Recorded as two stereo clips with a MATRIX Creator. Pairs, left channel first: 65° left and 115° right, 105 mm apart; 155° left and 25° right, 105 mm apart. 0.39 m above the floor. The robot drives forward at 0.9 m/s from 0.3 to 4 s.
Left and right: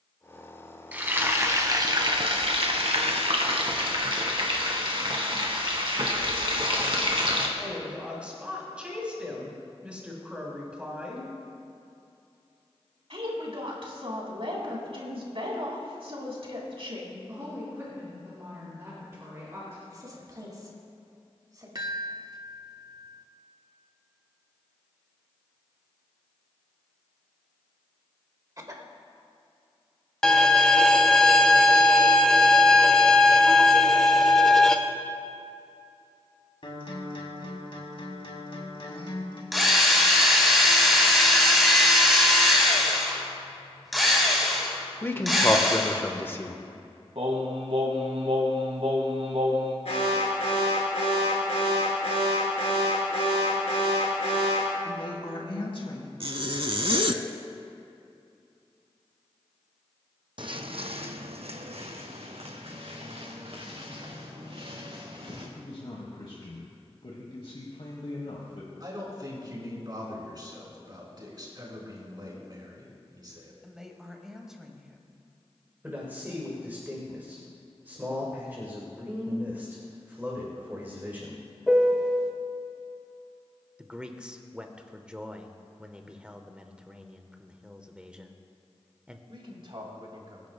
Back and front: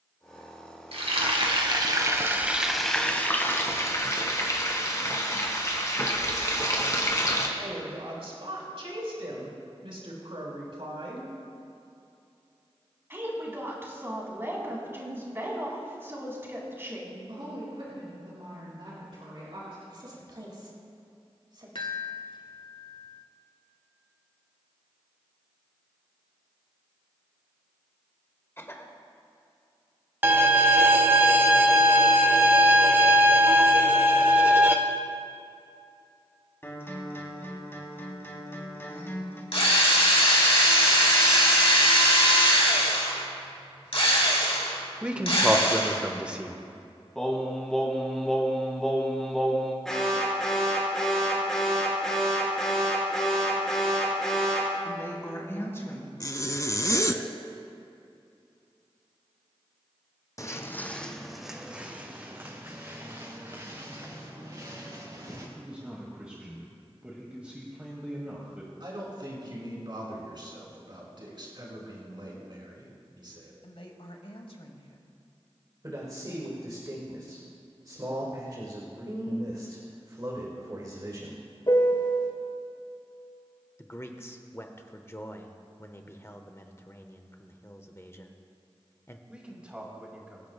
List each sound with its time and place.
0.9 s frying: 40° right, 1.7 m; by 7.5 s 145° right, 1.9 m
7.6 s a woman speaking: 35° right, 3 m
13.1 s a woman speaking: 90° right, 3 m
17.3 s a woman speaking: 50° right, 3.5 m
19.9 s a woman speaking: 65° right, 3 m
21.8 s a chime: 160° right, 1.1 m
28.6 s a cough: 150° right, 1.3 m
30.2 s a violin: 5° right, 0.8 m
36.6 s a guitar: 90° left, 2.5 m
39.5 s a drill: 160° left, 2.5 m
45.0 s a man speaking: 40° left, 0.9 m
47.1 s singing: 115° right, 1.6 m
49.9 s an alarm: 70° left, 3.5 m
54.9 s a woman speaking: 95° left, 2 m
56.2 s a zipper: 145° right, 0.6 m
60.4 s footsteps: 145° right, 0.9 m; by 65.5 s 75° right, 3.5 m
65.6 s a man speaking: 55° left, 1.6 m
68.8 s a man speaking: 65° right, 3.5 m
73.6 s a woman speaking: 165° left, 1.6 m
75.8 s a man speaking: 50° right, 2.0 m
81.7 s a piano: 170° left, 1.3 m
83.8 s a man speaking: straight behind, 0.8 m
89.3 s a man speaking: 100° right, 2.5 m